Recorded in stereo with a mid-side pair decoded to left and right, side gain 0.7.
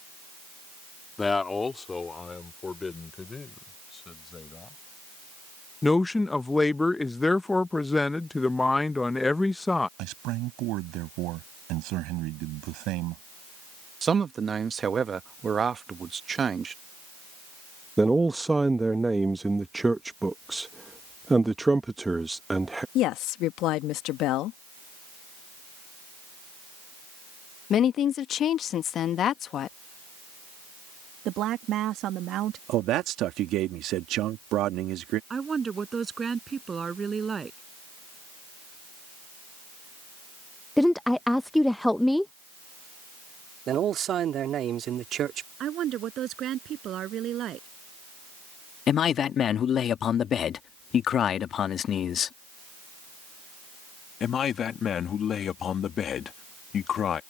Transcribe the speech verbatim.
That also I am forbidden to do, said Zadok. Notion of labor is therefore presented to the mind on every side. I sprang forward, therefore, and Sir Henry did the same. Some of the names, however, were afterwards changed. Then all signed their names in the church books, and the trumpeters and... Yes, replied Mister Bell. Many things have changed since then, that's what. The black mass on the mount. Oh, that stuff you gave me, said Chunk, broadening his grin. I wonder what those grand people are really like. Didn't I ask you to help me? Then all signed their names in the church. I wonder what those grand people are really like. Am I that man who lay upon the bed? He cried upon his knees. Am I that man who lay upon the bed? He cried.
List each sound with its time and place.
1.2 s a man speaking: 15° left; by 4.8 s 20° left
5.8 s a man speaking: 10° left
10.0 s a man speaking: 60° right
14.0 s a man speaking: 25° right
18.0 s a man speaking: 10° right
22.9 s a woman speaking: 60° left
27.7 s a woman speaking: 45° left
31.2 s a woman speaking: 55° right
32.7 s a man speaking: 55° right
35.3 s a woman speaking: 25° right
40.8 s a woman speaking: 5° left
43.7 s a man speaking: 40° right
45.6 s a woman speaking: 45° right
48.9 s a man speaking: 40° left
54.2 s a man speaking: 40° left